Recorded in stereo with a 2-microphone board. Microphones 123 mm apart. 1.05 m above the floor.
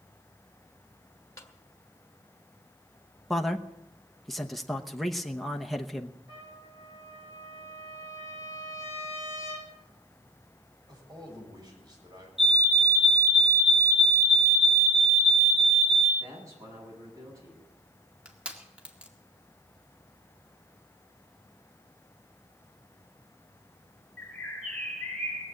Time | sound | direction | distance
1.4 | a snare drum | 25° left (ahead or behind) | 1.7 m
3.3 | a man speaking | centre (ahead or behind) | 0.9 m
6.3 | a trumpet | 30° right (ahead or behind) | 8.5 m
10.9 | a man speaking | 35° right (ahead or behind) | 6.5 m
12.4 | a fire alarm | 50° right (ahead or behind) | 2.5 m
16.2 | a man speaking | 25° right (ahead or behind) | 8 m
18.2 | crushing | 10° right (ahead or behind) | 2.0 m
24.2 | a bird | 5° left (ahead or behind) | 4.5 m